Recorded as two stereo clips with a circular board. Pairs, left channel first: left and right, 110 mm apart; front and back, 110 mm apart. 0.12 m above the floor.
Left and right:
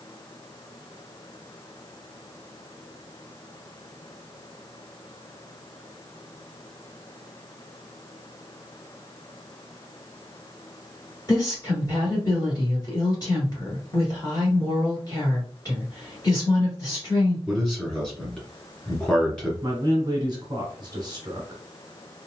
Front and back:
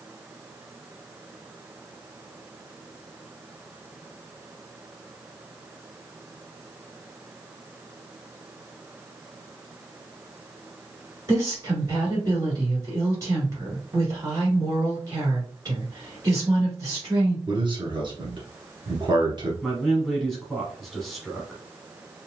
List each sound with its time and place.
11.3 s a woman speaking: 130° left, 1.9 m
17.5 s a man speaking: 170° left, 1.9 m
19.6 s a man speaking: 85° right, 1.5 m